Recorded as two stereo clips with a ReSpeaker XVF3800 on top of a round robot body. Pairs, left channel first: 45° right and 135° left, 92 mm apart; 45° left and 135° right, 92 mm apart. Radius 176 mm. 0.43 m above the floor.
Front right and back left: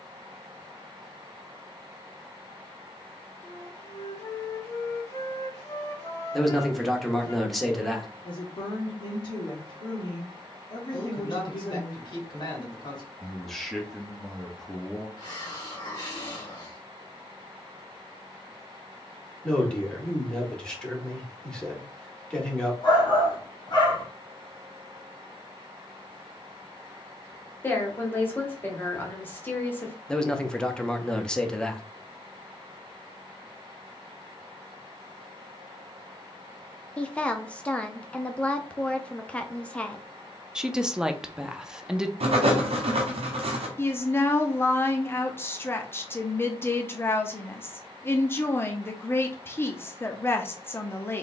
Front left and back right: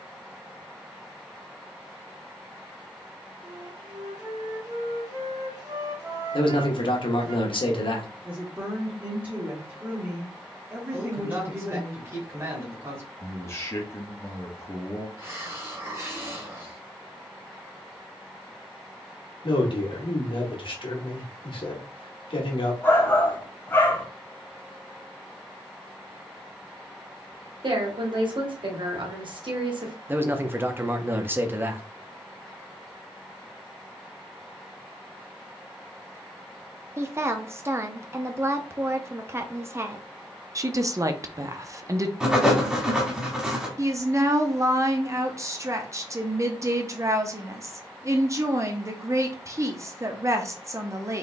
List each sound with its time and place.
3.4 s a flute: 95° right, 2 m
6.3 s a man speaking: 45° left, 1.3 m
8.2 s a woman speaking: 70° right, 1.6 m
10.9 s a man speaking: 75° right, 2.5 m
13.2 s a man speaking: 40° left, 1.3 m
15.2 s a hiss: 80° right, 2.5 m
19.4 s a man speaking: 35° left, 1.8 m
22.8 s a shout: 15° right, 2.5 m
27.6 s a woman speaking: 110° right, 1.7 m
30.1 s a man speaking: 115° right, 0.9 m
37.0 s a woman speaking: 110° right, 0.8 m
40.5 s a woman speaking: 150° right, 0.8 m
42.2 s writing: 140° left, 0.8 m
43.8 s a woman speaking: 95° right, 1.0 m